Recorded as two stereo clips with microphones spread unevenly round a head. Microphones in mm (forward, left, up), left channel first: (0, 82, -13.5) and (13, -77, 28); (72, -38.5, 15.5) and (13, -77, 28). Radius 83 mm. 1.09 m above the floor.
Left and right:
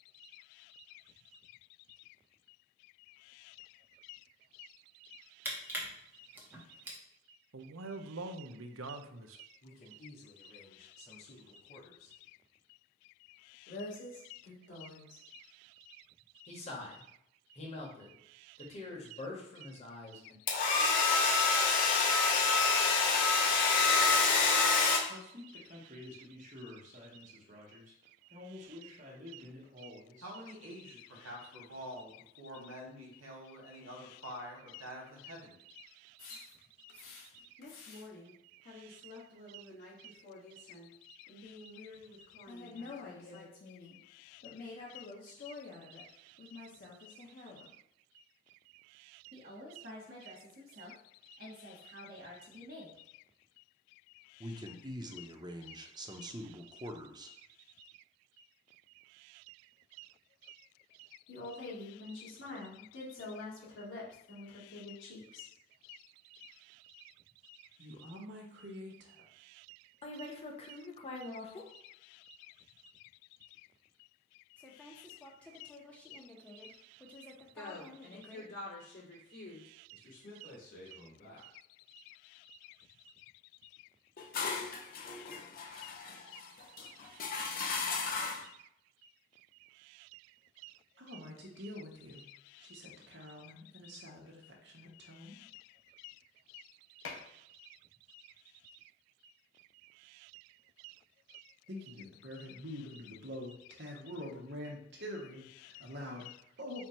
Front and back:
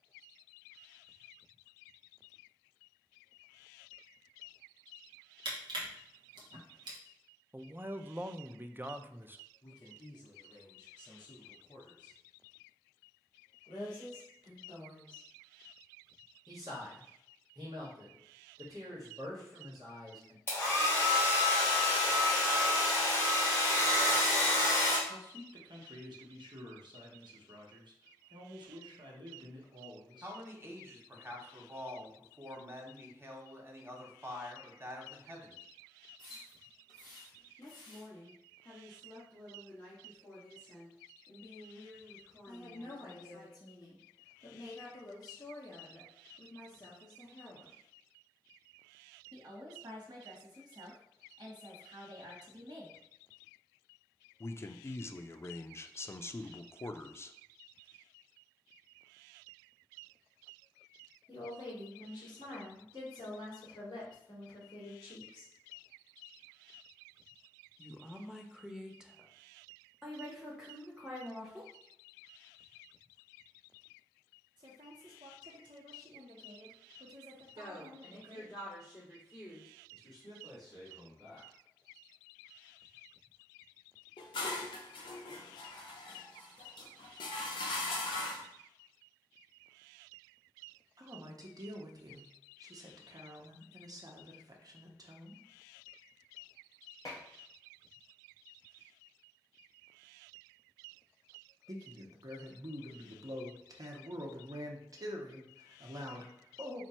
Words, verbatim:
A wild longing to be gone from this. We can easily arrange some suitable quarters. Roses and thorns. He sighed. He melted. The tears burst from his eyes and... How sweet the country is, to be sure, sighed Missus Rogers. I almost wish I lived in it always. How many ages perhaps revolve before men beheld any other fire but that of the heaven? Next morning, having slept little the night before the ascent, and being weary with climbing, I had no idea of its meaning, but made up a little story out of it, with myself as the hero. He always buys my dresses himself, and says how they are to be made. We can easily arrange some suitable quarters. The old lady, when she smiled, did so less with her lips than with her faded cheeks. You are my creator. Are you ready for a coup requiring waffle? Sir Francis walked to the table she indicated, which was at the far end. Go, and if your daughter should refuse... Mister Smith, I say, hold back. How am I to deal with you? She said to Carol in a sad but affectionate tone. Thinking that the bear had moved under the blow, Tad whirled and ran tittering aloud. Oh!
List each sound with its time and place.
5.5 s crushing: 170° right, 1.0 m
7.5 s a man speaking: 80° right, 0.5 m
9.6 s a man speaking: 65° left, 1.8 m
13.7 s a woman speaking: 85° left, 2 m
16.5 s a man speaking: 145° left, 1.3 m
20.5 s a hair dryer: 100° left, 0.8 m
25.1 s a man speaking: 135° right, 1.2 m
30.2 s a man speaking: 85° right, 1.3 m
36.2 s a splash: 100° left, 1.0 m
37.6 s a woman speaking: 105° left, 1.9 m
42.5 s a woman speaking: 80° left, 0.9 m
49.3 s a woman speaking: 125° right, 1.6 m
54.4 s a man speaking: 15° right, 0.5 m
61.3 s a woman speaking: 90° left, 2 m
67.8 s a woman speaking: 65° right, 0.9 m
70.0 s a woman speaking: 120° left, 0.8 m
74.6 s a woman speaking: 175° left, 1.0 m
77.5 s a woman speaking: 100° left, 2.5 m
79.9 s a man speaking: 120° left, 1.7 m
84.2 s dishes clattering: 55° left, 0.7 m
91.0 s a woman speaking: 110° right, 1.1 m
97.0 s dishes clattering: 105° left, 0.8 m
101.7 s a man speaking: 110° right, 1.1 m